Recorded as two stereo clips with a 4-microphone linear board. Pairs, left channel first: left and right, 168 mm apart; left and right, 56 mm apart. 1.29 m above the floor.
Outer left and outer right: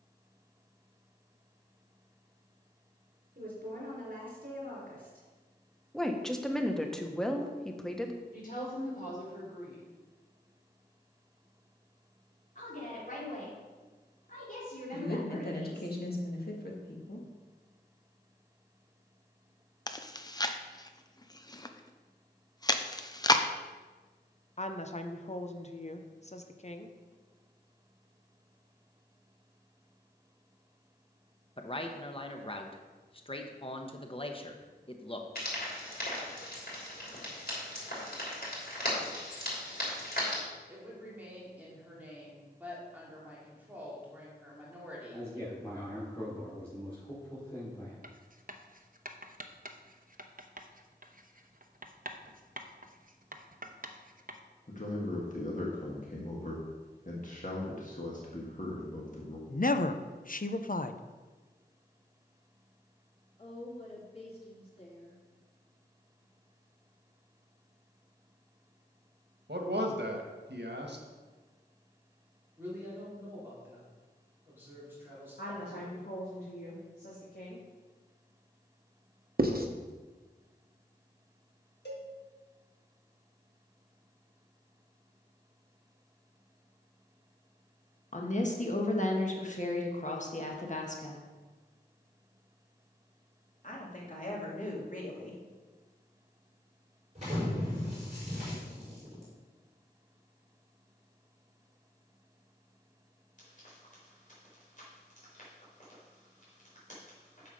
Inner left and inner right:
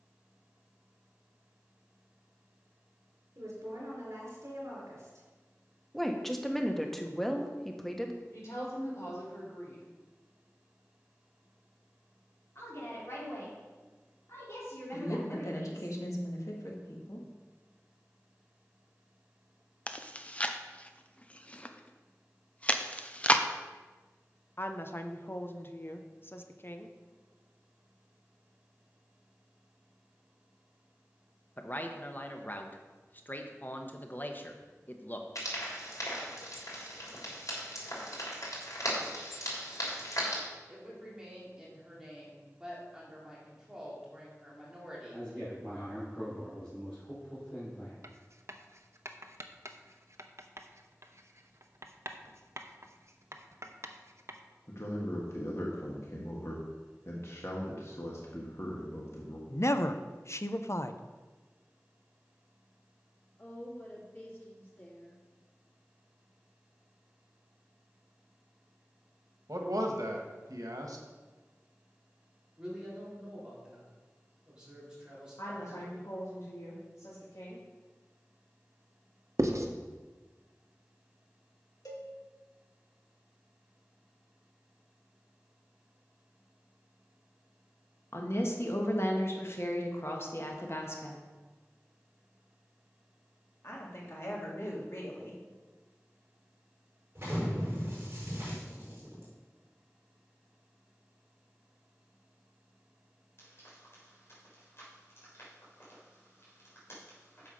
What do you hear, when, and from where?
3.4 s a woman speaking: 60° right (ahead or behind), 4 m
5.9 s a woman speaking: 5° left (ahead or behind), 1.1 m
8.3 s a woman speaking: 55° left (ahead or behind), 5 m
12.6 s a woman speaking: 50° left (ahead or behind), 3.5 m
14.9 s a woman speaking: 65° left (ahead or behind), 1.9 m
19.9 s chewing: 25° left (ahead or behind), 0.6 m
24.6 s a woman speaking: 40° left (ahead or behind), 0.8 m
31.6 s a man speaking: 30° left (ahead or behind), 1.0 m
35.4 s frying: 70° left (ahead or behind), 3.5 m
40.7 s a woman speaking: 10° right (ahead or behind), 2.5 m
45.1 s a man speaking: 10° left (ahead or behind), 4 m
48.0 s writing: 55° right (ahead or behind), 0.7 m
54.7 s a man speaking: 50° left (ahead or behind), 1.4 m
59.5 s a man speaking: 55° left (ahead or behind), 0.6 m
63.4 s a woman speaking: 35° left (ahead or behind), 3 m
69.5 s a man speaking: 85° right, 1.5 m
72.6 s a man speaking: 15° right (ahead or behind), 4 m
75.4 s a woman speaking: 75° left (ahead or behind), 2 m
79.4 s writing: 60° right (ahead or behind), 0.9 m
81.8 s a cowbell: 80° left, 1.7 m
88.1 s a woman speaking: 45° left (ahead or behind), 1.3 m
93.6 s a woman speaking: 50° left (ahead or behind), 2.5 m
97.2 s an explosion: 40° right (ahead or behind), 4.5 m
103.4 s frying: 50° left (ahead or behind), 4 m